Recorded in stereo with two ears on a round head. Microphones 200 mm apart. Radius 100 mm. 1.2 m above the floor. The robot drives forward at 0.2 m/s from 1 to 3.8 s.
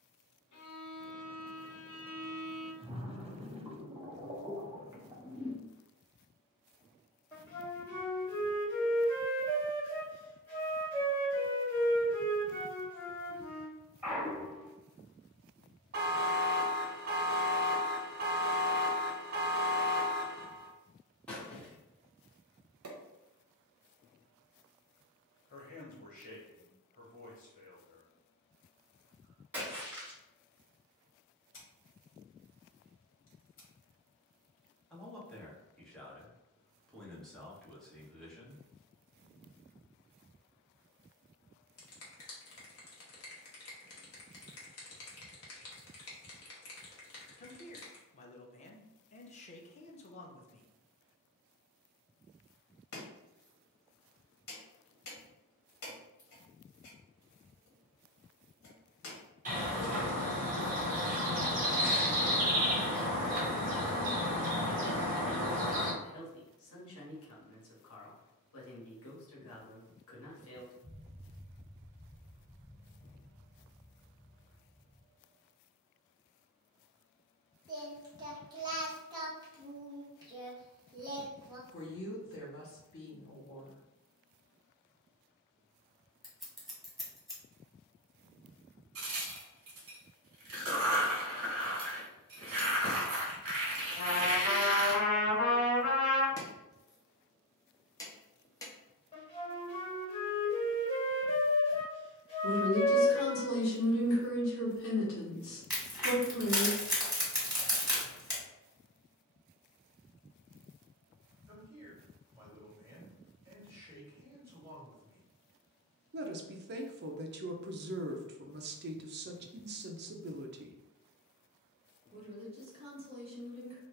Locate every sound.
0.5 s a violin: 85° left, 1.0 m; by 2.7 s 70° left (ahead or behind), 1.1 m
2.8 s a splash: 20° right (ahead or behind), 0.6 m; by 5.6 s 15° right (ahead or behind), 0.7 m
4.9 s a whoosh: 25° left (ahead or behind), 0.8 m
7.3 s a flute: 10° left (ahead or behind), 1.2 m
14.0 s a clunk: 10° right (ahead or behind), 1.8 m
15.9 s a buzzer: 45° right (ahead or behind), 0.5 m
21.3 s a squeak: 5° left (ahead or behind), 1.0 m
22.8 s a pop: 75° right (ahead or behind), 0.7 m
25.5 s a man speaking: 35° left (ahead or behind), 1.0 m
29.5 s a splash: 10° right (ahead or behind), 1.5 m
31.5 s scissors: 60° left (ahead or behind), 1.3 m
34.9 s a man speaking: centre (ahead or behind), 1.1 m
41.8 s a finger snap: 70° left (ahead or behind), 1.1 m
47.4 s a man speaking: 30° left (ahead or behind), 0.5 m
52.9 s chopping: 70° left (ahead or behind), 1.6 m
59.5 s a bird: 35° right (ahead or behind), 1.3 m
66.0 s a man speaking: 65° left (ahead or behind), 1.3 m
70.8 s an explosion: 20° left (ahead or behind), 0.8 m
77.7 s singing: 20° right (ahead or behind), 0.9 m
81.7 s a woman speaking: 55° left (ahead or behind), 0.9 m
86.2 s scissors: centre (ahead or behind), 0.8 m
89.0 s a crack: 70° right (ahead or behind), 1.3 m
94.0 s a trumpet: 50° left (ahead or behind), 1.7 m
96.4 s chopping: 15° left (ahead or behind), 0.7 m
99.1 s a flute: 25° left (ahead or behind), 1.3 m
102.4 s a woman speaking: 60° left (ahead or behind), 1.0 m
105.7 s a crack: 10° right (ahead or behind), 1.9 m
111.5 s a man speaking: 10° right (ahead or behind), 1.7 m
116.1 s a woman speaking: 50° right (ahead or behind), 0.5 m
122.1 s a woman speaking: 30° right (ahead or behind), 1.2 m